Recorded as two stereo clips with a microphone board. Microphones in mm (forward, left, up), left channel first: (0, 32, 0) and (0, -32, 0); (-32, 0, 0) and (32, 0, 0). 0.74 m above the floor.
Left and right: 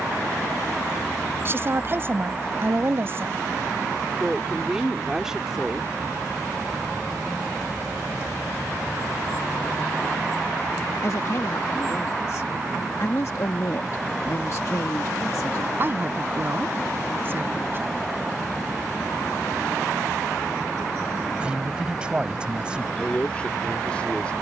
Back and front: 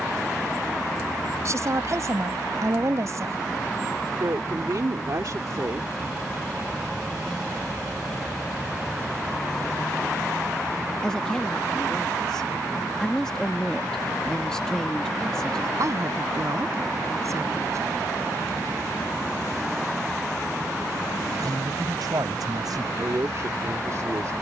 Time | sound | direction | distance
1.4 | a woman speaking | 35° right | ?
4.2 | a woman speaking | 10° right | ?
11.0 | a woman speaking | 105° left | ?
15.8 | a woman speaking | 35° right | ?
21.4 | a man speaking | 15° right | ?
23.0 | a man speaking | 25° left | ?